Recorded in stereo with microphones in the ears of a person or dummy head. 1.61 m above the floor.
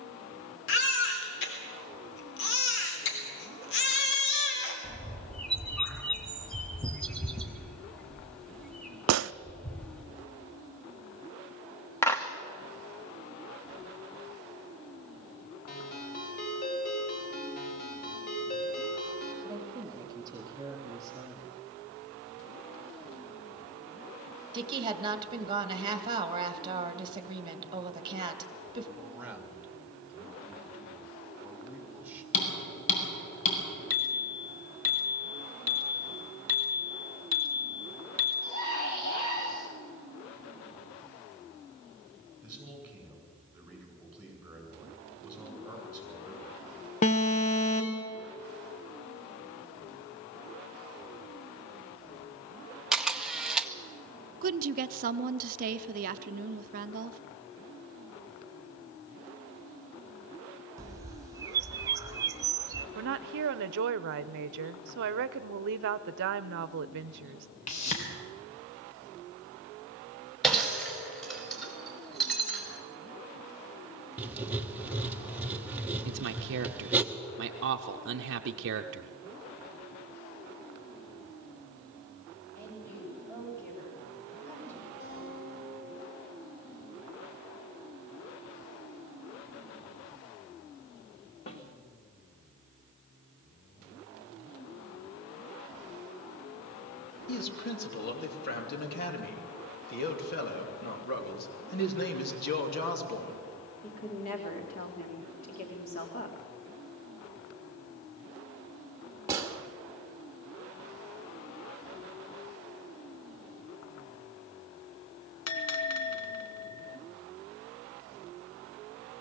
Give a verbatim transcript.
Dickie had not been gone a half hour after our disagreement over the cat before round. This volcano that reached a complete paranoia was on purpose already. Couldn't you get someone to stay for the afternoon with Randolph? We're not here on a joyride, Major, so I reckon we'll leave out the dime novel adventures. It's my character. My awful, unhappy character. He is principal of the Frampton Academy. The old fellow, not Ruggles, and his name is George Osborne. He could never tell him to give himself up.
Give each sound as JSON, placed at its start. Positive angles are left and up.
{"t": 0.7, "sound": "a baby crying", "side_deg": 70, "distance_m": 3.0}
{"t": 4.8, "sound": "a bird", "side_deg": 5, "distance_m": 1.0}
{"t": 9.1, "sound": "a gunshot", "side_deg": -75, "distance_m": 0.5}
{"t": 12.0, "sound": "a clap", "side_deg": 10, "distance_m": 1.2}
{"t": 15.7, "sound": "a ringtone", "side_deg": 60, "distance_m": 4.0}
{"t": 19.4, "sound": "a woman speaking", "side_deg": -20, "distance_m": 4.0}
{"t": 24.5, "sound": "a woman speaking", "side_deg": -25, "distance_m": 1.9}
{"t": 29.0, "sound": "a man speaking", "side_deg": -10, "distance_m": 2.5}
{"t": 32.3, "sound": "hammering", "side_deg": 45, "distance_m": 7.5}
{"t": 33.9, "sound": "a bicycle bell", "side_deg": -15, "distance_m": 2.0}
{"t": 38.4, "sound": "a scream", "side_deg": 70, "distance_m": 4.5}
{"t": 42.4, "sound": "a man speaking", "side_deg": -10, "distance_m": 9.0}
{"t": 47.0, "sound": "an alarm", "side_deg": 30, "distance_m": 0.7}
{"t": 52.9, "sound": "a camera shutter", "side_deg": 0, "distance_m": 0.9}
{"t": 54.4, "sound": "a woman speaking", "side_deg": -50, "distance_m": 0.7}
{"t": 60.8, "sound": "a bird", "side_deg": -20, "distance_m": 0.6}
{"t": 63.0, "sound": "a woman speaking", "side_deg": -55, "distance_m": 0.8}
{"t": 67.7, "sound": "a whoosh", "side_deg": 45, "distance_m": 3.0}
{"t": 70.4, "sound": "breaking glass", "side_deg": 5, "distance_m": 5.5}
{"t": 74.2, "sound": "writing", "side_deg": -10, "distance_m": 1.3}
{"t": 76.0, "sound": "a man speaking", "side_deg": -65, "distance_m": 0.7}
{"t": 82.5, "sound": "a woman speaking", "side_deg": 15, "distance_m": 9.0}
{"t": 85.0, "sound": "a guitar", "side_deg": 65, "distance_m": 5.5}
{"t": 91.5, "sound": "a snare drum", "side_deg": 35, "distance_m": 2.5}
{"t": 97.3, "sound": "a man speaking", "side_deg": 60, "distance_m": 3.0}
{"t": 103.8, "sound": "a woman speaking", "side_deg": 45, "distance_m": 2.5}
{"t": 109.3, "sound": "a gunshot", "side_deg": -15, "distance_m": 1.7}
{"t": 115.5, "sound": "a bell", "side_deg": 85, "distance_m": 1.4}